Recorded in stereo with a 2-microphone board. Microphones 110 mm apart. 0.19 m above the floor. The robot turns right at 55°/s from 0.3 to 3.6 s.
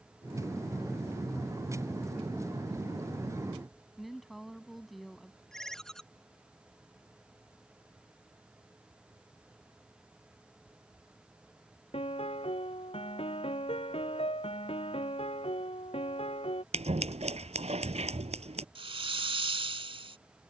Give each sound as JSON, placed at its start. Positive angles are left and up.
{"t": 4.0, "sound": "a woman speaking", "side_deg": 0}
{"t": 5.5, "sound": "a ringtone", "side_deg": 5}
{"t": 11.9, "sound": "a piano", "side_deg": 60}
{"t": 16.7, "sound": "scissors", "side_deg": -75}
{"t": 18.8, "sound": "a hiss", "side_deg": -55}